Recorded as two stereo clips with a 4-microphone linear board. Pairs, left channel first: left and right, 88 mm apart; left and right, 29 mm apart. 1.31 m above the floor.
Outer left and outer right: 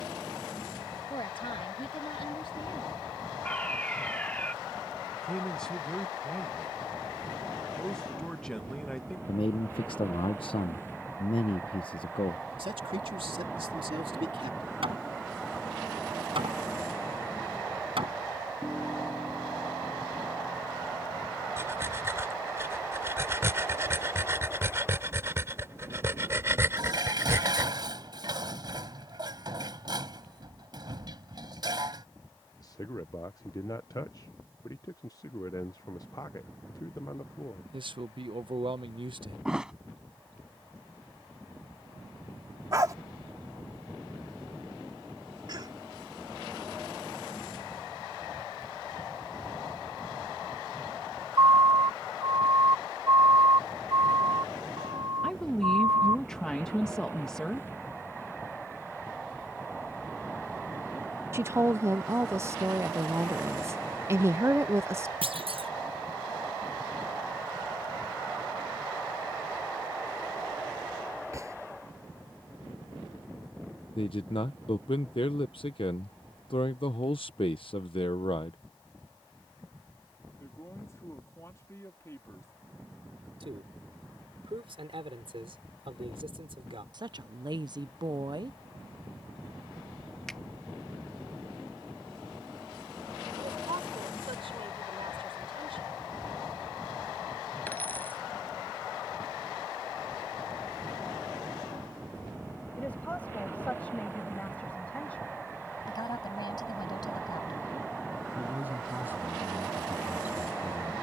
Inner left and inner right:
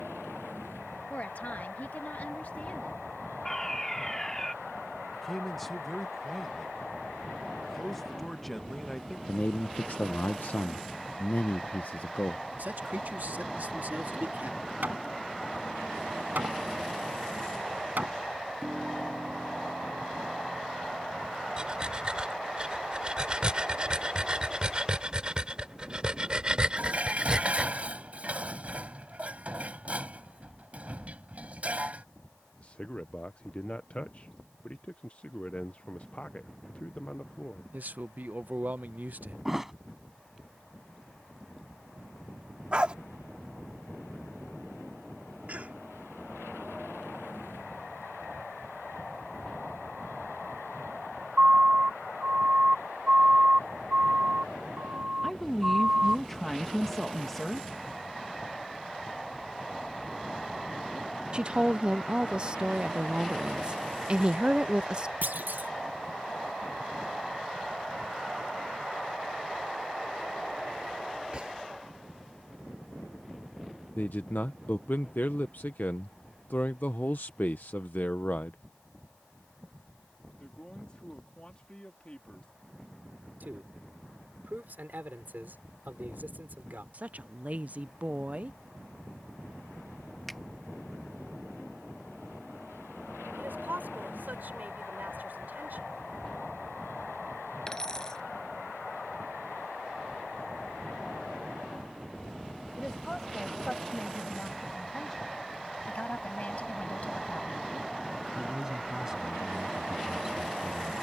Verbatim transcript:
For a time, he could not understand it. Came in so very quietly. Closed the door gently, and I think the maiden fixed a large sum, many pieces of gold. Such creatures sentence themselves to be killed. Cigarette box he did not touch, but he took some cigarette ends from his pocket and threw them on the floor. This will be overwhelming news to him. I believe you are trying to insult me, sir. She told him all the story of the wanderers, and he heard it with a... They did not open their lips again during the whole space of their ride. They're going through a quantity of paper. Two. Proofs and evidences of the existence of God. Such a lazy boy.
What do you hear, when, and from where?
1.1 s a woman speaking: 55° left (ahead or behind); by 3.0 s 50° left (ahead or behind)
3.5 s a fire alarm: 15° left (ahead or behind)
5.1 s a man speaking: 10° left (ahead or behind)
9.3 s a man speaking: 75° left (ahead or behind)
12.6 s a man speaking: 75° right (ahead or behind)
14.8 s hammering: 80° right
18.6 s a piano: 10° left (ahead or behind)
21.6 s breathing: 30° right (ahead or behind)
26.8 s dishes clattering: 55° right (ahead or behind)
32.6 s a man speaking: 45° left (ahead or behind)
37.7 s a man speaking: 70° right (ahead or behind)
39.5 s a thud: 10° right (ahead or behind)
42.7 s a dog barking: 40° right (ahead or behind)
45.5 s a cough: 55° right (ahead or behind)
51.4 s a siren: 50° right (ahead or behind); by 56.2 s 45° right (ahead or behind)
55.2 s a woman speaking: 10° left (ahead or behind)
61.3 s a woman speaking: 30° right (ahead or behind)
65.2 s a clunk: 80° right
71.3 s a gunshot: 35° right (ahead or behind)
74.0 s a man speaking: 80° left
80.4 s a man speaking: 35° left (ahead or behind)
83.4 s a man speaking: 80° right
86.9 s a woman speaking: 55° right (ahead or behind)
90.3 s a finger snap: 5° left (ahead or behind)
93.4 s a woman speaking: 85° right
97.7 s a dropped coin: 20° left (ahead or behind)
102.8 s a woman speaking: 15° left (ahead or behind)
105.9 s a woman speaking: 50° left (ahead or behind)
108.3 s a man speaking: 20° right (ahead or behind)